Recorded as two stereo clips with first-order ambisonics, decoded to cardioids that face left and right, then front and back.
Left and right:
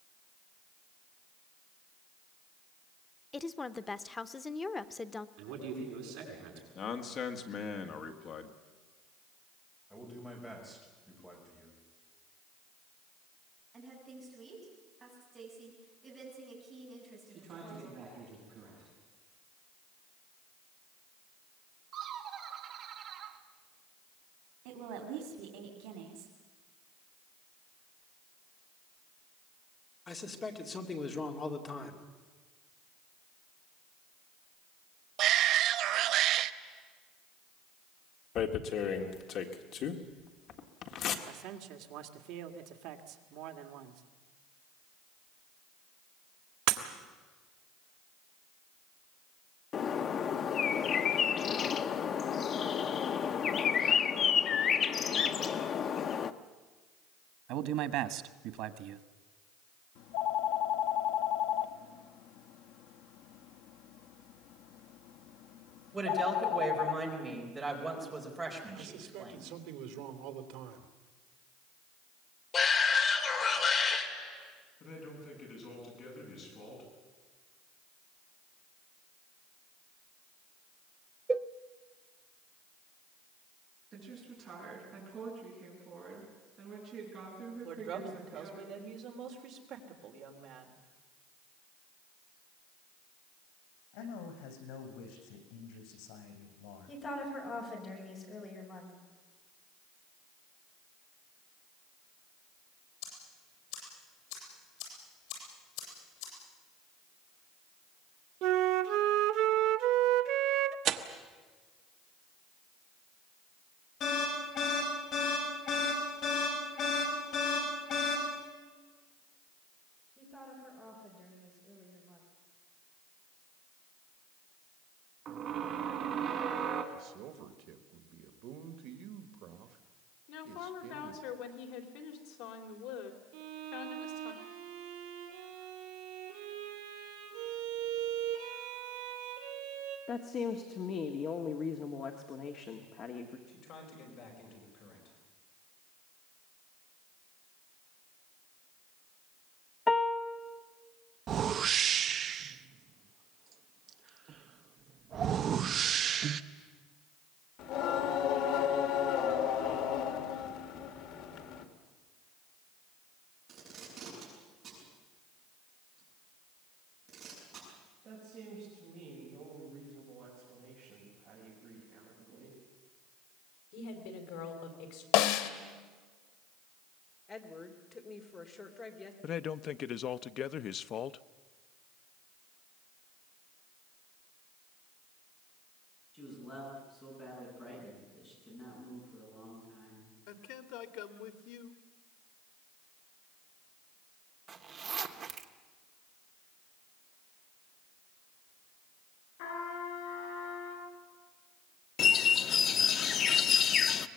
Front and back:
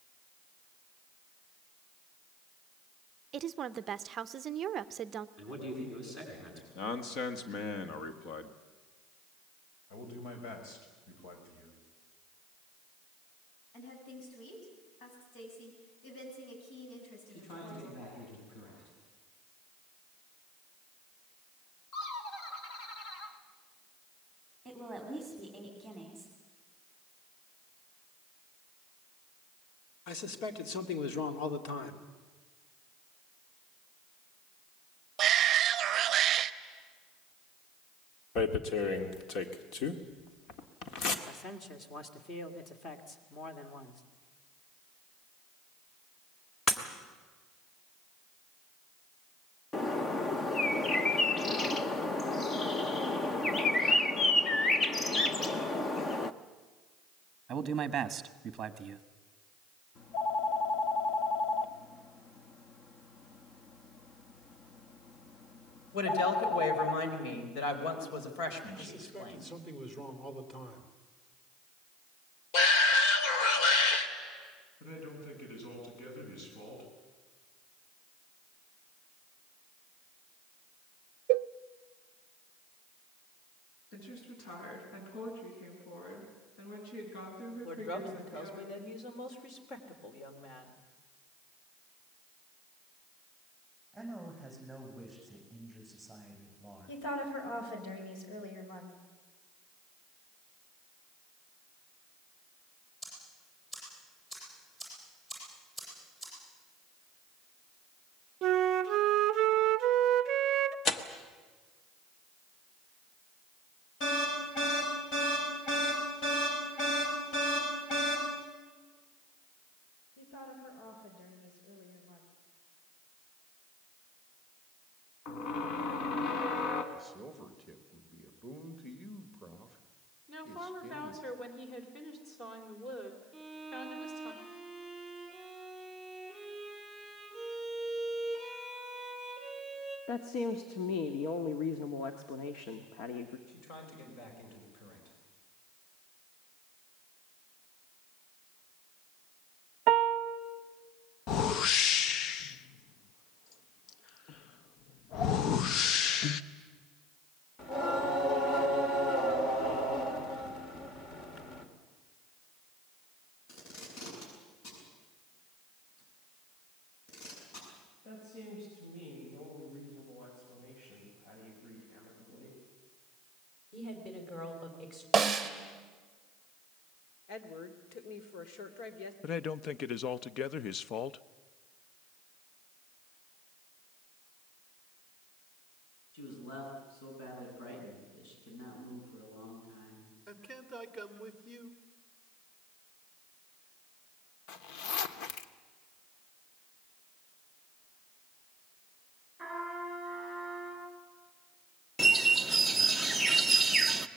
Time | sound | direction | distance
3.3 | a woman speaking | 155° left | 0.6 m
5.4 | a man speaking | 60° right | 7.5 m
6.8 | a man speaking | 35° left | 1.8 m
9.9 | a man speaking | straight ahead | 5.5 m
13.7 | a woman speaking | 20° right | 7.5 m
17.3 | a man speaking | 30° right | 9.5 m
21.9 | laughter | 40° right | 2.5 m
24.6 | a woman speaking | 90° right | 3 m
30.1 | a man speaking | 20° left | 2 m
35.2 | a shout | 130° right | 0.7 m
38.4 | tearing paper | 40° left | 1.7 m
41.2 | a man speaking | 60° right | 2.0 m
46.7 | breaking glass | 65° right | 1.7 m
49.7 | a bird | 60° left | 0.8 m
57.5 | a man speaking | 115° right | 1.2 m
60.0 | a phone ringing | 60° left | 1.0 m
65.9 | a woman speaking | 10° right | 4 m
68.8 | a man speaking | 70° right | 3 m
72.5 | a shout | 25° left | 2.5 m
74.8 | a man speaking | 30° left | 8.5 m
81.3 | a cowbell | 165° right | 0.6 m
83.9 | a woman speaking | 25° right | 9 m
87.6 | a woman speaking | 45° right | 3.5 m
93.9 | a man speaking | 95° left | 7 m
96.9 | a woman speaking | 25° left | 5.5 m
103.0 | ticking | 75° left | 8.5 m
108.4 | a flute | 130° right | 0.6 m
110.8 | tearing paper | 60° right | 1.0 m
114.0 | an alarm | 35° left | 7 m
120.2 | a woman speaking | 5° left | 4 m
125.2 | a squeak | 35° right | 2 m
126.9 | a man speaking | 90° right | 1.6 m
130.3 | a woman speaking | 65° left | 3.5 m
133.3 | a violin | 95° right | 5 m
140.1 | a woman speaking | 30° left | 1.6 m
143.5 | a man speaking | 40° left | 5 m
149.9 | a piano | 170° left | 0.8 m
151.3 | a whoosh | 35° right | 0.6 m
157.6 | singing | 55° left | 2 m
163.5 | tape being pulled | 30° right | 8.5 m
168.0 | a woman speaking | 30° right | 6 m
173.7 | a woman speaking | 70° left | 5 m
175.1 | a snare drum | 100° left | 1.4 m
177.3 | a woman speaking | 15° left | 2.5 m
179.2 | a man speaking | 40° left | 0.5 m
186.1 | a man speaking | 10° left | 10 m
190.3 | a man speaking | 85° left | 1.8 m
194.5 | a zipper | 25° right | 1.1 m
199.4 | a trumpet | 95° left | 5.5 m
202.0 | a bird | 95° left | 0.6 m